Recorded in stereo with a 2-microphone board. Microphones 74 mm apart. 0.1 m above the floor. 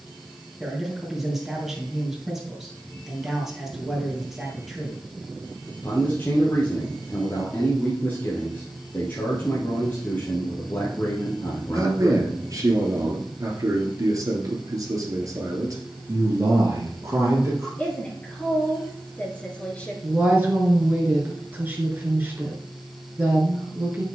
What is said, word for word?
There are difficulties in establishing Hume's principles, and doubts as to whether it is exactly true. On this chain of reasoning, and without any weak misgivings, they charged my growing institution with a black raven on a brown thread. She went on, after the assent of soliciting silence. You lie. Crying the cr- Isn't it cold? Said Cicely. Should... The wise woman waited till she had finished it. Then, looking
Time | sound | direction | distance
0.6 | a man speaking | 5° right (ahead or behind) | 3 m
5.8 | a man speaking | 25° left (ahead or behind) | 2.5 m
11.7 | a man speaking | 50° right (ahead or behind) | 2.5 m
16.1 | a man speaking | 40° right (ahead or behind) | 2.5 m
17.8 | a woman speaking | 15° left (ahead or behind) | 1.9 m
20.0 | a woman speaking | 25° right (ahead or behind) | 1.8 m